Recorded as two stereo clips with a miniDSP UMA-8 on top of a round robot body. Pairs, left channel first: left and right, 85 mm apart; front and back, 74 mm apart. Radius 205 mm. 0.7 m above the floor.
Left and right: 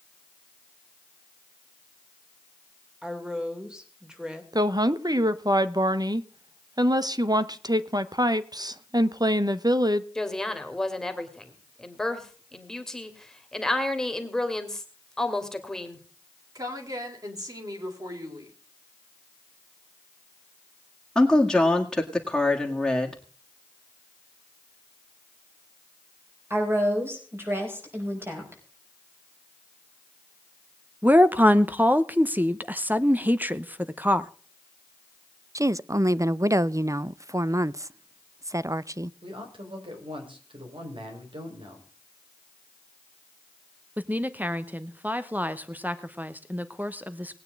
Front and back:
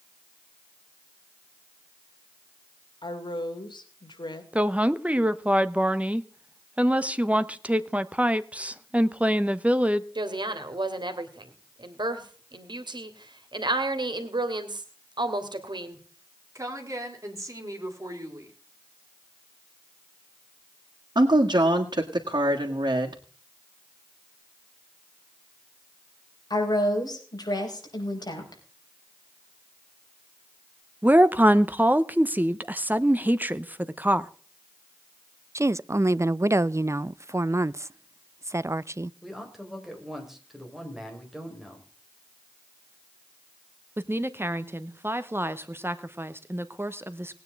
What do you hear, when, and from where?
3.0 s a woman speaking: 10° right, 2.5 m
4.5 s a woman speaking: 110° right, 1.2 m
10.2 s a woman speaking: 175° left, 2 m
16.6 s a woman speaking: 135° right, 4 m
21.1 s a woman speaking: 175° left, 2 m
26.5 s a woman speaking: 30° right, 5 m
31.0 s a woman speaking: 140° right, 1.0 m
35.5 s a woman speaking: 135° right, 0.6 m
39.2 s a man speaking: 95° right, 4.5 m
44.0 s a woman speaking: 145° right, 1.2 m